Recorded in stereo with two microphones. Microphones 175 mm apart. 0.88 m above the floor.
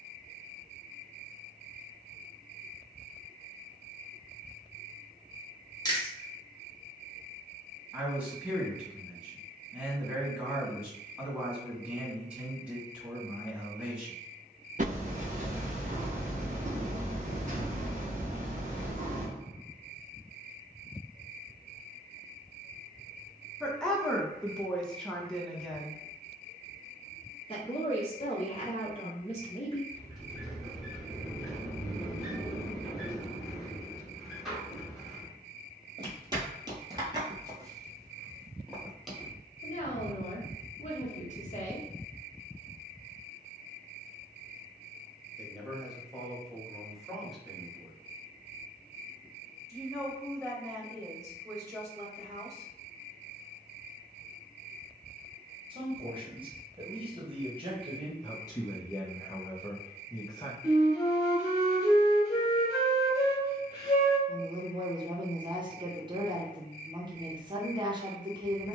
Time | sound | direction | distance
5.8 | chewing | 20° left (ahead or behind) | 1.2 m
7.9 | a man speaking | 5° right (ahead or behind) | 1.9 m
14.8 | hammering | 45° right (ahead or behind) | 0.9 m
23.6 | a woman speaking | 5° left (ahead or behind) | 0.6 m
27.5 | a woman speaking | 35° left (ahead or behind) | 1.0 m
29.9 | a sliding door | centre (ahead or behind) | 1.3 m
36.0 | footsteps | 25° right (ahead or behind) | 1.6 m
39.6 | a woman speaking | 45° left (ahead or behind) | 1.0 m
45.4 | a man speaking | centre (ahead or behind) | 1.1 m
49.7 | a woman speaking | 10° right (ahead or behind) | 1.6 m
55.7 | a man speaking | 30° right (ahead or behind) | 1.1 m
58.2 | a man speaking | 20° left (ahead or behind) | 0.7 m
60.6 | a flute | 20° left (ahead or behind) | 1.2 m
64.3 | a woman speaking | 25° right (ahead or behind) | 0.8 m